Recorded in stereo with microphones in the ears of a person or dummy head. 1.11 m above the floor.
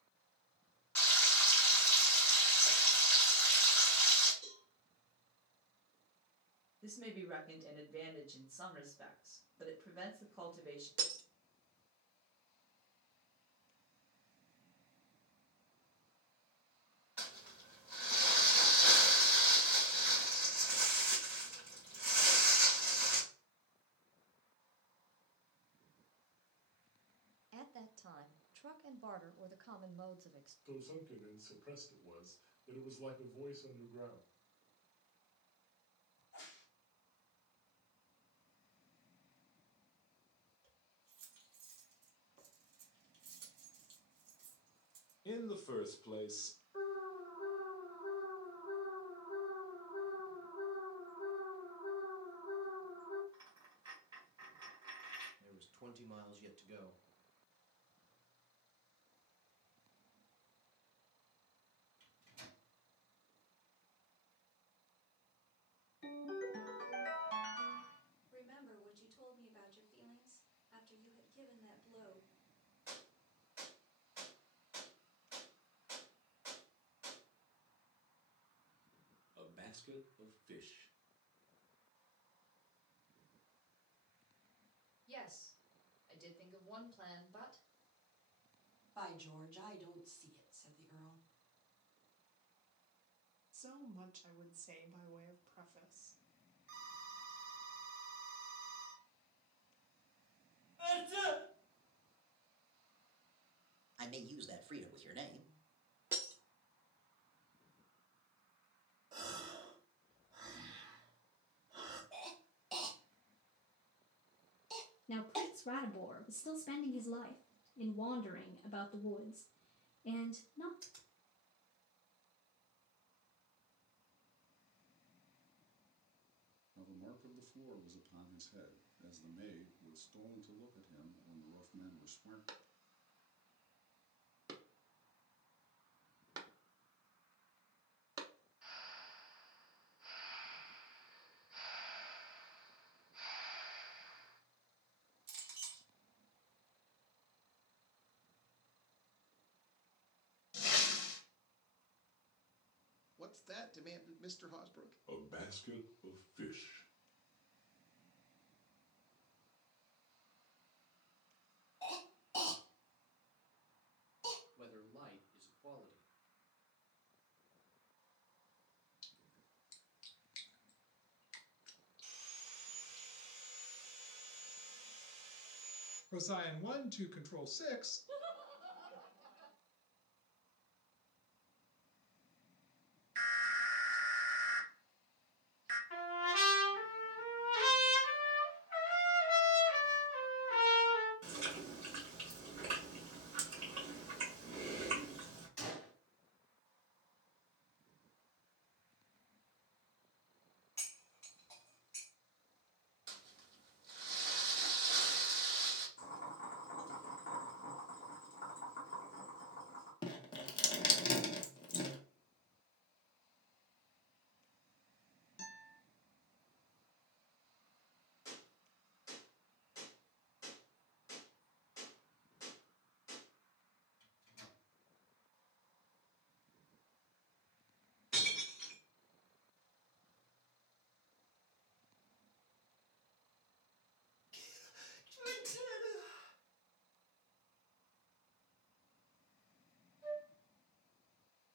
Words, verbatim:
This may be reckoned an advantage in some respects, but it prevents the cultivation. At that time, truck and barter were the common modes of expression. So sunken and suppressed it was, that it was like a voice underground. In the first place, there was twenty miles yet to go. Remember what you told me about your feelings after you had given that blow. A basket of fish. Yes, I did think of one plan, but... By George, I don't see it, said the Earl. So much I would say by way of preface. I may use that freedom with your name. Now Prince Ratibor was still spending his life in wandering about the woods, and not... Now the mark of the floor was upon his head, as the maid was stolen to look at him when the rough men were swearing. What's that? Demanded Mister Hosbrook. A basket of fish. Whether light is a quality. Procyon one to control six.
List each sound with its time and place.
0.9 s frying: 10° left (ahead or behind), 2 m
4.4 s a cowbell: 30° right (ahead or behind), 1.6 m
6.8 s a woman speaking: 5° right (ahead or behind), 1.0 m
11.0 s breaking glass: 60° right (ahead or behind), 0.8 m
17.2 s crumpling: 10° right (ahead or behind), 2 m
27.5 s a woman speaking: 70° right (ahead or behind), 0.5 m
30.6 s a man speaking: 5° right (ahead or behind), 2 m
36.2 s a crack: 60° left (ahead or behind), 1.0 m
40.6 s keys jangling: 55° right (ahead or behind), 1.2 m
45.2 s a man speaking: 25° left (ahead or behind), 0.7 m
46.7 s an alarm: 25° left (ahead or behind), 1.6 m
53.3 s a dropped coin: 25° right (ahead or behind), 1.4 m
55.4 s a man speaking: 35° right (ahead or behind), 0.8 m
62.0 s a microwave: 45° right (ahead or behind), 1.7 m
66.0 s a ringtone: 70° left (ahead or behind), 1.9 m
68.3 s a woman speaking: 5° left (ahead or behind), 2 m
72.9 s a gunshot: 10° right (ahead or behind), 2.0 m
79.3 s a man speaking: 40° right (ahead or behind), 0.9 m
85.1 s a woman speaking: 5° left (ahead or behind), 2 m
89.0 s a woman speaking: 5° left (ahead or behind), 2.5 m
93.5 s a woman speaking: 40° right (ahead or behind), 0.7 m
96.7 s a phone ringing: 70° right (ahead or behind), 1.5 m
100.8 s a scream: centre (ahead or behind), 2.5 m
104.0 s a man speaking: 35° right (ahead or behind), 0.7 m
106.1 s breaking glass: 15° right (ahead or behind), 0.7 m
109.1 s a gasp: 25° right (ahead or behind), 0.8 m
112.1 s a cough: 5° left (ahead or behind), 0.9 m
115.1 s a woman speaking: 40° left (ahead or behind), 0.5 m
120.8 s a finger snap: 5° right (ahead or behind), 2 m
126.8 s a man speaking: 55° right (ahead or behind), 0.9 m
132.5 s a clap: 25° right (ahead or behind), 0.6 m
138.6 s breathing: 5° right (ahead or behind), 0.7 m
145.3 s a clink: 55° right (ahead or behind), 1.3 m
150.5 s a whoosh: 70° left (ahead or behind), 0.8 m
153.2 s a man speaking: centre (ahead or behind), 0.5 m
155.1 s a man speaking: 25° left (ahead or behind), 1.2 m
161.8 s a cough: 15° left (ahead or behind), 2 m
164.6 s a man speaking: 25° right (ahead or behind), 1.4 m
169.0 s a splash: 90° left, 0.7 m
172.0 s sawing: 35° right (ahead or behind), 0.6 m
176.1 s a woman speaking: 60° left (ahead or behind), 0.8 m
178.1 s laughter: 30° right (ahead or behind), 1.5 m
183.2 s an alarm: 40° right (ahead or behind), 0.8 m
185.9 s a trumpet: 45° left (ahead or behind), 1.7 m
191.2 s chewing: 35° right (ahead or behind), 1.8 m
195.6 s a gunshot: 10° left (ahead or behind), 2.5 m
200.8 s cutlery clinking: 20° left (ahead or behind), 1.4 m
203.1 s crumpling: 45° right (ahead or behind), 1.1 m
206.0 s boiling: 50° left (ahead or behind), 1.2 m
210.0 s dripping: 25° left (ahead or behind), 0.6 m
215.4 s a guitar: 50° left (ahead or behind), 0.7 m
218.2 s a gunshot: 20° left (ahead or behind), 1.3 m
224.0 s a microwave: 55° left (ahead or behind), 1.7 m
228.1 s breaking glass: 5° left (ahead or behind), 2 m
234.3 s a sneeze: 10° left (ahead or behind), 2 m
240.0 s a flute: 10° right (ahead or behind), 2.0 m